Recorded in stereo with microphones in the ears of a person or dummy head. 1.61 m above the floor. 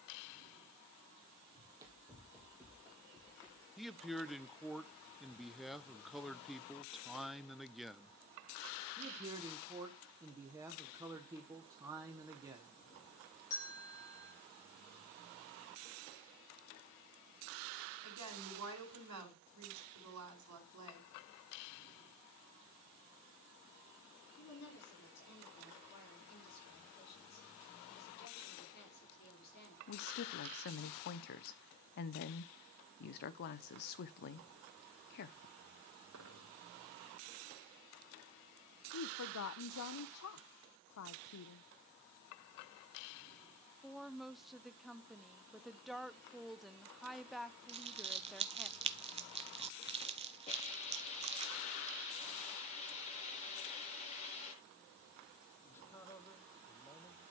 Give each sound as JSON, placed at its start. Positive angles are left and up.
{"t": 1.6, "sound": "running footsteps", "side_deg": -25, "distance_m": 2.0}
{"t": 3.8, "sound": "a man speaking", "side_deg": 0, "distance_m": 0.6}
{"t": 9.0, "sound": "a man speaking", "side_deg": -15, "distance_m": 1.0}
{"t": 13.5, "sound": "a bell", "side_deg": 20, "distance_m": 4.5}
{"t": 18.0, "sound": "a woman speaking", "side_deg": -85, "distance_m": 4.0}
{"t": 24.4, "sound": "a woman speaking", "side_deg": 55, "distance_m": 5.5}
{"t": 29.9, "sound": "a woman speaking", "side_deg": 45, "distance_m": 0.6}
{"t": 36.1, "sound": "a dropped coin", "side_deg": -65, "distance_m": 2.5}
{"t": 38.9, "sound": "a woman speaking", "side_deg": 80, "distance_m": 0.8}
{"t": 43.8, "sound": "a woman speaking", "side_deg": 0, "distance_m": 0.6}
{"t": 47.7, "sound": "crumpling", "side_deg": -25, "distance_m": 0.5}
{"t": 50.5, "sound": "a hiss", "side_deg": 30, "distance_m": 7.0}
{"t": 55.7, "sound": "a man speaking", "side_deg": 15, "distance_m": 1.1}